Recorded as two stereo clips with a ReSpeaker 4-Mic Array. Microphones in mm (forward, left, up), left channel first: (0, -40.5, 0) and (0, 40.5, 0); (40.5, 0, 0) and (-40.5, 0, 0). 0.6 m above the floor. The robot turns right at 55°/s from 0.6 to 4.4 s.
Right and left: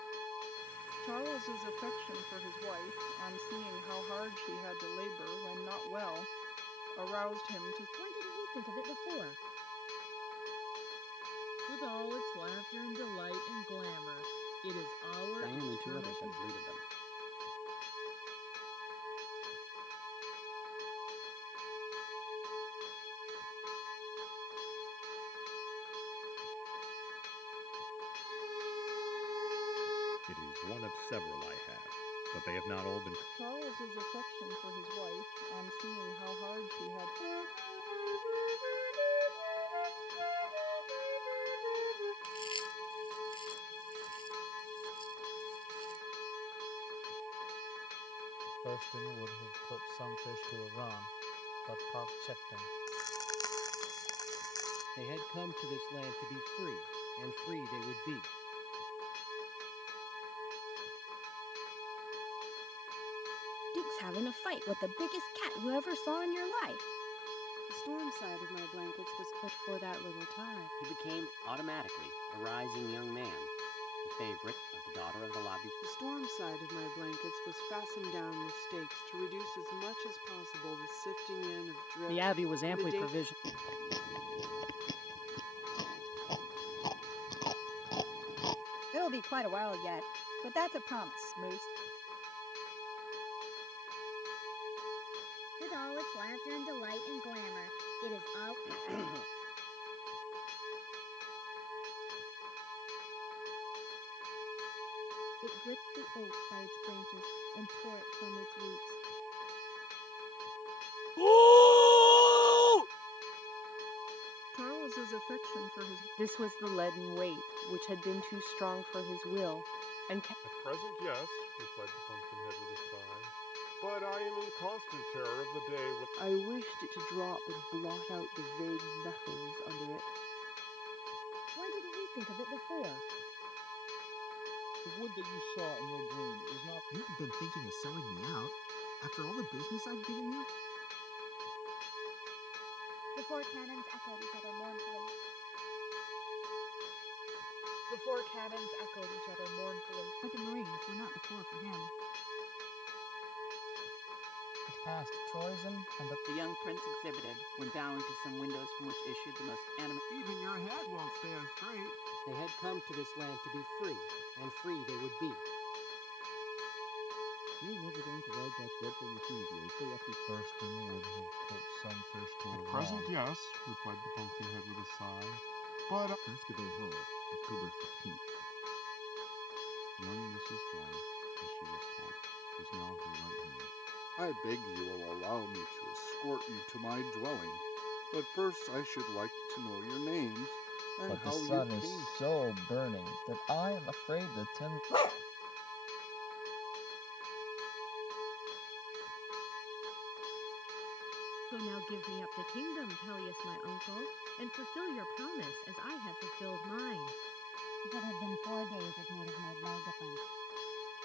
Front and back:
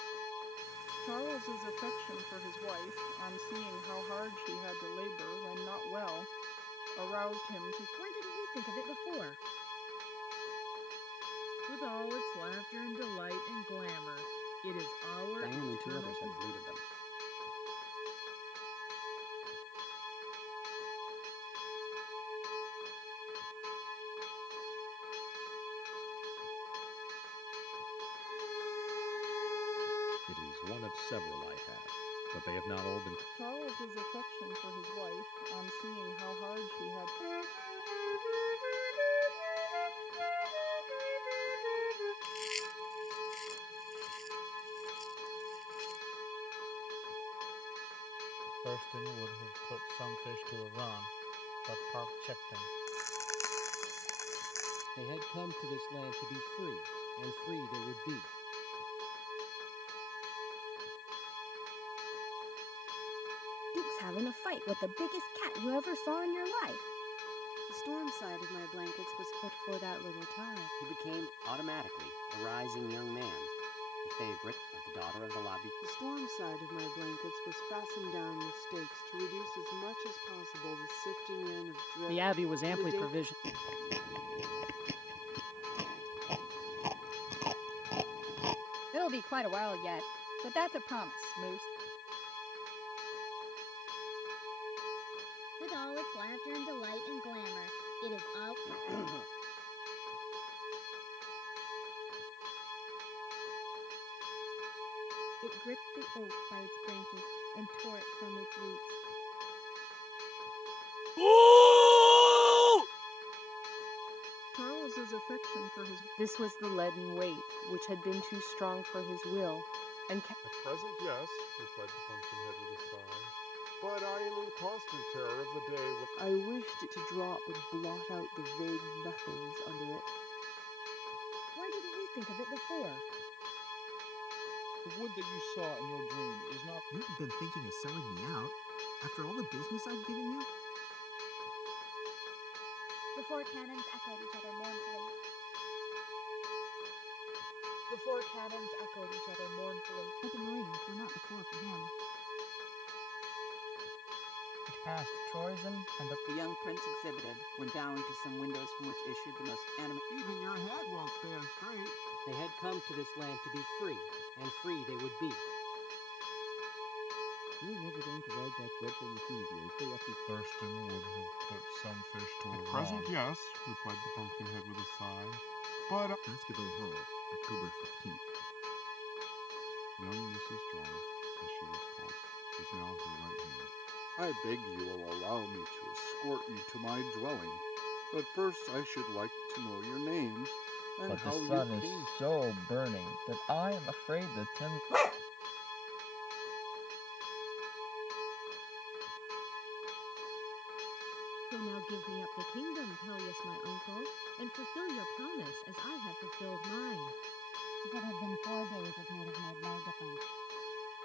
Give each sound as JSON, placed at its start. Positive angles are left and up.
{"t": 1.0, "sound": "a woman speaking", "azimuth_deg": -15}
{"t": 8.0, "sound": "a woman speaking", "azimuth_deg": 75}
{"t": 11.7, "sound": "a woman speaking", "azimuth_deg": -60}
{"t": 15.4, "sound": "a man speaking", "azimuth_deg": 55}
{"t": 28.2, "sound": "a violin", "azimuth_deg": 55}
{"t": 30.3, "sound": "a man speaking", "azimuth_deg": -25}
{"t": 33.4, "sound": "a woman speaking", "azimuth_deg": 55}
{"t": 37.2, "sound": "a flute", "azimuth_deg": 110}
{"t": 42.2, "sound": "chewing", "azimuth_deg": -85}
{"t": 48.6, "sound": "a man speaking", "azimuth_deg": -110}
{"t": 52.9, "sound": "a crack", "azimuth_deg": -50}
{"t": 55.0, "sound": "a man speaking", "azimuth_deg": -20}
{"t": 63.7, "sound": "a woman speaking", "azimuth_deg": 180}
{"t": 67.7, "sound": "a woman speaking", "azimuth_deg": 90}
{"t": 69.4, "sound": "a woman speaking", "azimuth_deg": -25}
{"t": 70.8, "sound": "a man speaking", "azimuth_deg": 150}
{"t": 75.8, "sound": "a woman speaking", "azimuth_deg": 170}
{"t": 82.1, "sound": "a man speaking", "azimuth_deg": -135}
{"t": 83.4, "sound": "chewing", "azimuth_deg": -125}
{"t": 88.9, "sound": "a woman speaking", "azimuth_deg": 120}
{"t": 95.6, "sound": "a woman speaking", "azimuth_deg": -35}
{"t": 98.7, "sound": "a cough", "azimuth_deg": 5}
{"t": 105.4, "sound": "a woman speaking", "azimuth_deg": -115}
{"t": 111.2, "sound": "a scream", "azimuth_deg": -100}
{"t": 114.5, "sound": "a woman speaking", "azimuth_deg": 35}
{"t": 116.2, "sound": "a woman speaking", "azimuth_deg": 140}
{"t": 120.4, "sound": "a man speaking", "azimuth_deg": -155}
{"t": 126.2, "sound": "a woman speaking", "azimuth_deg": 30}
{"t": 131.6, "sound": "a woman speaking", "azimuth_deg": 50}
{"t": 134.8, "sound": "a man speaking", "azimuth_deg": -85}
{"t": 136.9, "sound": "a man speaking", "azimuth_deg": -130}
{"t": 143.2, "sound": "a woman speaking", "azimuth_deg": -105}
{"t": 147.9, "sound": "a woman speaking", "azimuth_deg": -20}
{"t": 150.2, "sound": "a woman speaking", "azimuth_deg": 0}
{"t": 154.7, "sound": "a man speaking", "azimuth_deg": -110}
{"t": 156.3, "sound": "a woman speaking", "azimuth_deg": 25}
{"t": 160.1, "sound": "a man speaking", "azimuth_deg": 35}
{"t": 162.3, "sound": "a man speaking", "azimuth_deg": 55}
{"t": 167.6, "sound": "a man speaking", "azimuth_deg": 75}
{"t": 170.3, "sound": "a man speaking", "azimuth_deg": 85}
{"t": 172.5, "sound": "a man speaking", "azimuth_deg": 55}
{"t": 176.3, "sound": "a man speaking", "azimuth_deg": 95}
{"t": 180.0, "sound": "a man speaking", "azimuth_deg": -105}
{"t": 184.2, "sound": "a man speaking", "azimuth_deg": -135}
{"t": 191.1, "sound": "a man speaking", "azimuth_deg": -115}
{"t": 194.9, "sound": "a dog barking", "azimuth_deg": -95}
{"t": 201.5, "sound": "a woman speaking", "azimuth_deg": -20}
{"t": 207.8, "sound": "a woman speaking", "azimuth_deg": 30}